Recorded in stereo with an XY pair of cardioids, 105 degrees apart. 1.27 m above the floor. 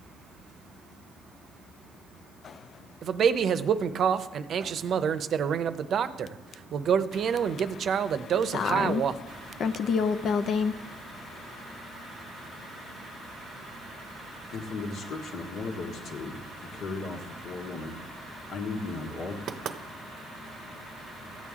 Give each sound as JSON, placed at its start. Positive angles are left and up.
{"t": 3.0, "sound": "a man speaking", "azimuth_deg": -55, "distance_m": 0.7}
{"t": 8.5, "sound": "a woman speaking", "azimuth_deg": 60, "distance_m": 0.5}
{"t": 14.5, "sound": "a man speaking", "azimuth_deg": 70, "distance_m": 1.6}
{"t": 19.5, "sound": "knocking", "azimuth_deg": -65, "distance_m": 0.7}